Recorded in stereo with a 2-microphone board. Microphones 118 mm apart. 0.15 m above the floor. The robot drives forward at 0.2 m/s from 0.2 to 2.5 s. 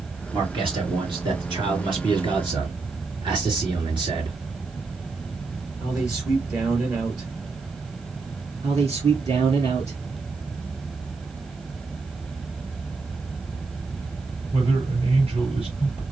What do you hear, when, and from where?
0.3 s a man speaking: 45° right (ahead or behind), 2.5 m; by 4.4 s 40° right (ahead or behind), 2.5 m
5.8 s a man speaking: 25° right (ahead or behind), 2.5 m
8.6 s a man speaking: 60° right (ahead or behind), 2.5 m
14.5 s a man speaking: 55° right (ahead or behind), 3.5 m